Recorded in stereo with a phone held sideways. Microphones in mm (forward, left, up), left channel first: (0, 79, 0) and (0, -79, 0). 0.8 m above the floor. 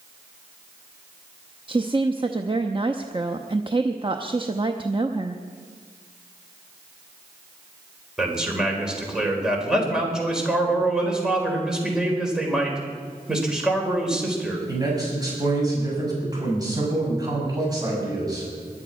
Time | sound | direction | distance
1.7 | a woman speaking | 30° right (ahead or behind) | 0.7 m
8.2 | a man speaking | 5° right (ahead or behind) | 4 m
14.7 | a man speaking | 25° right (ahead or behind) | 7 m